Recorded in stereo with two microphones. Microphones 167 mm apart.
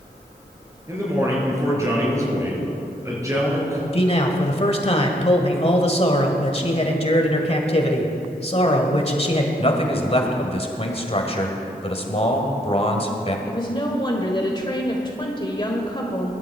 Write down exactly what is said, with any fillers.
In the morning, before Johnny was awake, a gentle... She now, for the first time, told me all the sorrow that she had endured in her captivity. Sorrow which she had... Nothing is left of this quaint structure but a small bronze bed. It was no wonder that a train of twenty young couple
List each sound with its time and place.
0.9 s a man speaking: 20° right (ahead or behind), 5 m
3.9 s a man speaking: 40° left (ahead or behind), 1.5 m
9.6 s a man speaking: 35° left (ahead or behind), 2.0 m
13.5 s a woman speaking: 30° left (ahead or behind), 1.4 m